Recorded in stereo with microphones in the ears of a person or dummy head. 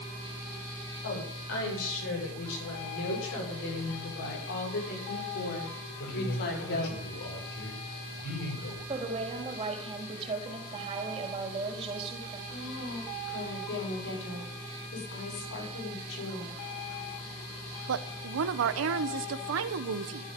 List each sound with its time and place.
1.0 s a woman speaking: 75° left (ahead or behind), 8.5 m; by 7.0 s 50° left (ahead or behind), 5 m
6.0 s a man speaking: 65° left (ahead or behind), 9.5 m
8.9 s a woman speaking: 30° right (ahead or behind), 4 m
12.5 s a woman speaking: 65° left (ahead or behind), 7 m
17.9 s a woman speaking: 65° right (ahead or behind), 1.1 m